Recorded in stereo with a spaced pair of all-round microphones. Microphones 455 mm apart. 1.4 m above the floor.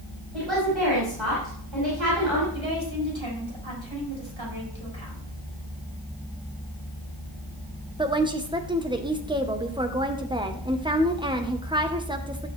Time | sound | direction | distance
0.3 | a woman speaking | 85° right | 5 m
2.5 | a woman speaking | 85° right | 4 m
8.0 | a woman speaking | 10° right (ahead or behind) | 1.0 m